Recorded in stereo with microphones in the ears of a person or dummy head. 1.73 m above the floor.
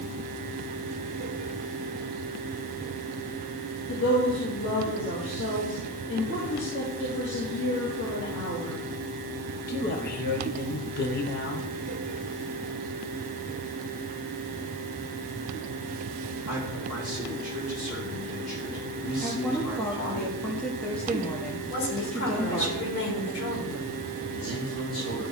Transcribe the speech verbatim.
To those who love as ourselves, in what respect differs a year from an hour? Do you ever hear anything goody now? I put my signature to certain indentures. At one o'clock on the appointed Thursday morning, Mister Dunbar remained in the drawing room. His influence over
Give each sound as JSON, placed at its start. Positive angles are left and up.
{"t": 3.9, "sound": "a woman speaking", "side_deg": 70, "distance_m": 2.5}
{"t": 9.7, "sound": "a man speaking", "side_deg": 60, "distance_m": 1.4}
{"t": 16.5, "sound": "a man speaking", "side_deg": 60, "distance_m": 4.0}
{"t": 19.2, "sound": "a woman speaking", "side_deg": 10, "distance_m": 1.1}
{"t": 21.7, "sound": "a woman speaking", "side_deg": 80, "distance_m": 3.5}
{"t": 24.3, "sound": "a man speaking", "side_deg": 55, "distance_m": 4.0}